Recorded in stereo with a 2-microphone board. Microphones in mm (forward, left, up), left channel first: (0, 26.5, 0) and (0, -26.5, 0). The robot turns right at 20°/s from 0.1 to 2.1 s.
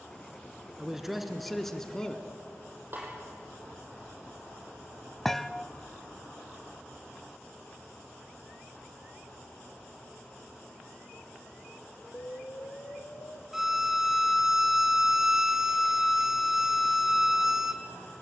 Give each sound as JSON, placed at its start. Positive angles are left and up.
{"t": 0.8, "sound": "a man speaking", "side_deg": -10, "distance_m": 2.5}
{"t": 2.9, "sound": "a snare drum", "side_deg": -40, "distance_m": 6.5}
{"t": 5.2, "sound": "a thud", "side_deg": 5, "distance_m": 0.6}
{"t": 12.1, "sound": "an explosion", "side_deg": 35, "distance_m": 0.9}
{"t": 13.5, "sound": "a violin", "side_deg": -10, "distance_m": 1.4}